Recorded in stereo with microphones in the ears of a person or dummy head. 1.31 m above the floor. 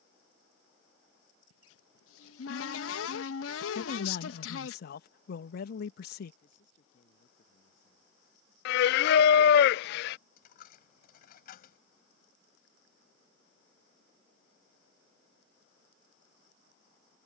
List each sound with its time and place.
1.5 s a cupboard door: 75° left (ahead or behind)
3.8 s a man speaking: 60° left (ahead or behind)
6.4 s a man speaking: 45° left (ahead or behind)
8.7 s singing: 60° left (ahead or behind)
10.4 s a dropped coin: 55° left (ahead or behind)